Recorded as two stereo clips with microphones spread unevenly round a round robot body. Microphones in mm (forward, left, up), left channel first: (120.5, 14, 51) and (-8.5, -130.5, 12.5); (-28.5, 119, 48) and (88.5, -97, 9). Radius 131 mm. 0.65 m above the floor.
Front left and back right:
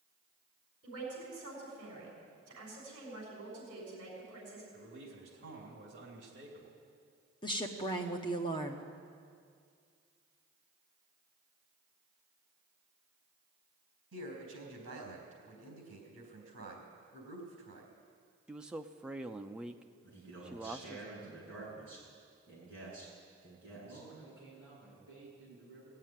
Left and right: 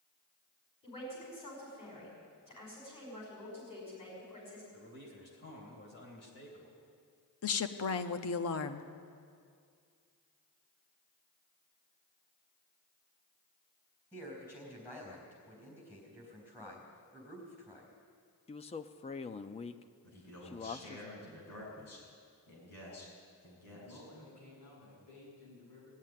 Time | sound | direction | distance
0.8 | a man speaking | 175° right | 5.5 m
4.7 | a man speaking | 170° left | 3 m
7.4 | a woman speaking | 120° left | 0.9 m
14.1 | a man speaking | 160° right | 4 m
18.5 | a man speaking | 175° left | 0.5 m
20.0 | a man speaking | 145° left | 5.5 m
23.8 | a man speaking | 125° left | 8 m